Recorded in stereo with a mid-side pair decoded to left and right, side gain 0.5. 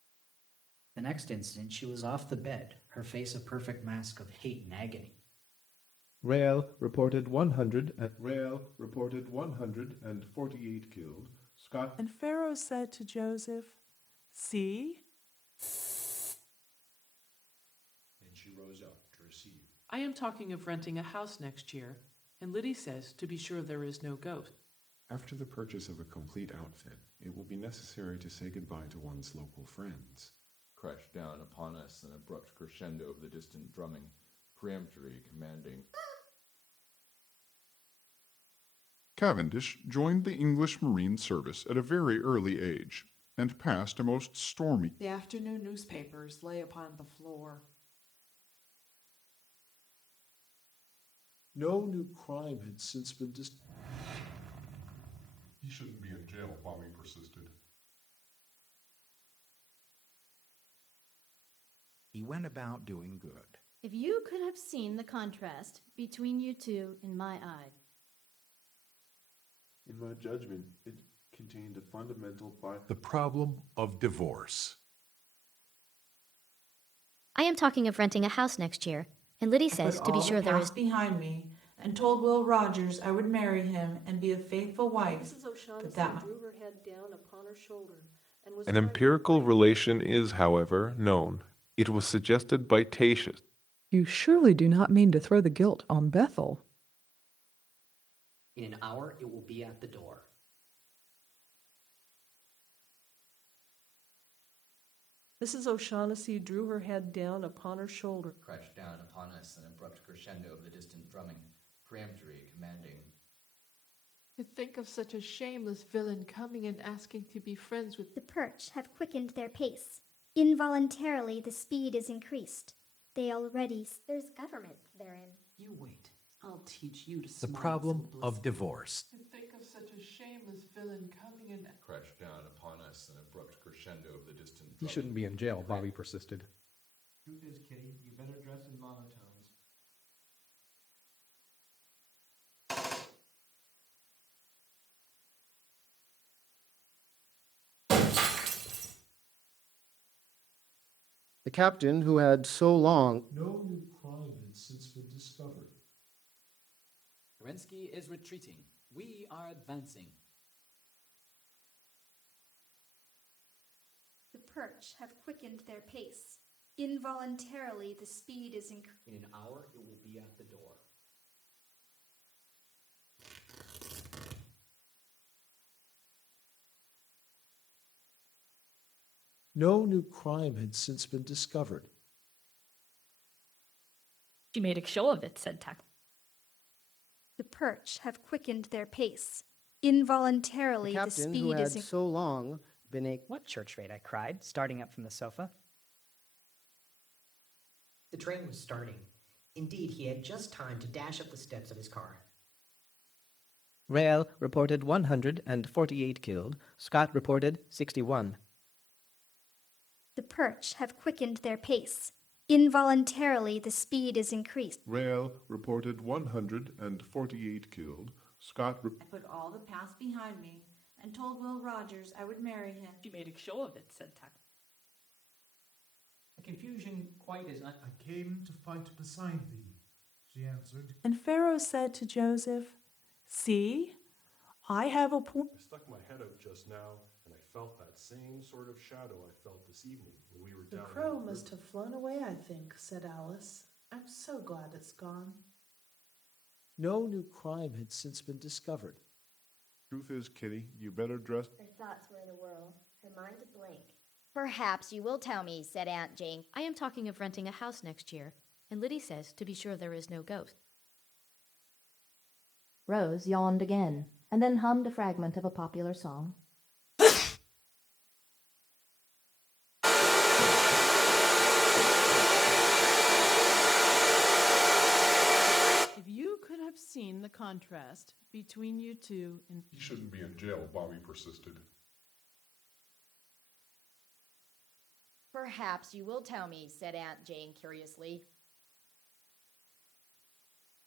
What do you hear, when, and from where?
1.0 s a man speaking: 30° right, 3.5 m; by 5.1 s 60° right, 5 m
6.2 s a man speaking: 55° left, 0.9 m
8.2 s a man speaking: 40° left, 3 m
12.0 s a woman speaking: 25° left, 0.9 m
15.6 s a hiss: 15° left, 2.5 m
18.2 s a man speaking: 55° right, 7 m
19.9 s a woman speaking: 15° left, 3 m
25.1 s a man speaking: 20° right, 2.5 m
30.8 s a man speaking: 40° left, 1.7 m
35.9 s a squeak: 60° right, 8 m
39.2 s a man speaking: 40° left, 0.7 m
45.0 s a woman speaking: 40° left, 2.5 m
51.5 s a man speaking: 35° left, 2.5 m
53.6 s a whoosh: 50° right, 8.5 m
55.6 s a man speaking: 50° right, 8.5 m
62.1 s a man speaking: 15° right, 1.3 m
63.8 s a woman speaking: 70° right, 1.7 m
69.9 s a man speaking: 35° left, 3.5 m
72.9 s a man speaking: 65° right, 0.9 m
77.3 s a woman speaking: 25° right, 0.8 m
79.7 s a woman speaking: 65° right, 6 m
85.2 s a woman speaking: 25° right, 5 m
88.7 s a man speaking: 5° left, 0.8 m
93.9 s a woman speaking: 35° right, 0.6 m
98.6 s a man speaking: 65° right, 3.5 m
105.4 s a woman speaking: 70° right, 1.2 m
108.4 s a man speaking: 60° right, 8 m
114.4 s a woman speaking: 55° left, 1.8 m
118.2 s a woman speaking: 40° left, 0.9 m
124.1 s a woman speaking: 15° left, 3.5 m
125.6 s a woman speaking: 60° right, 4 m
127.4 s a man speaking: 15° left, 1.5 m
129.1 s a woman speaking: 50° right, 9.5 m
131.8 s a man speaking: 65° right, 6.5 m
134.8 s a man speaking: 40° left, 1.0 m
137.3 s a man speaking: 50° right, 9.5 m
142.7 s a gunshot: 5° right, 4 m
147.9 s breaking glass: 55° right, 9.5 m
151.5 s a man speaking: 55° right, 0.7 m
153.3 s a man speaking: 65° right, 9 m
157.4 s a man speaking: 15° left, 3.5 m
164.3 s a woman speaking: 50° right, 4 m
169.1 s a man speaking: 50° right, 6 m
173.2 s tearing paper: 35° right, 6 m
179.6 s a man speaking: 65° left, 1.0 m
184.5 s a woman speaking: 20° right, 1.4 m
187.4 s a woman speaking: 60° left, 0.6 m
190.8 s a man speaking: 15° left, 0.7 m
193.3 s a man speaking: 20° right, 0.9 m
198.1 s a man speaking: 45° right, 7 m
203.9 s a man speaking: 30° left, 0.6 m
210.2 s a woman speaking: 40° left, 1.1 m
214.9 s a man speaking: 25° right, 2 m
219.0 s a woman speaking: 65° right, 4.5 m
223.0 s a woman speaking: 15° left, 3 m
226.4 s a man speaking: 65° right, 8 m
227.8 s a man speaking: 50° right, 8.5 m
231.0 s a woman speaking: 40° left, 1.3 m
235.5 s a man speaking: 65° right, 5 m
240.7 s a woman speaking: 55° right, 5.5 m
246.8 s a man speaking: 35° left, 1.2 m
249.9 s a man speaking: straight ahead, 1.5 m
251.6 s a woman speaking: 55° right, 6.5 m
254.3 s a woman speaking: 55° left, 0.8 m
256.5 s a woman speaking: 45° left, 1.0 m
262.9 s a woman speaking: 15° left, 1.3 m
267.0 s a sneeze: 35° left, 0.6 m
269.8 s a hair dryer: 5° left, 1.6 m
276.0 s a woman speaking: 50° left, 1.0 m
279.7 s a man speaking: 65° left, 5 m
285.3 s a woman speaking: 70° right, 1.4 m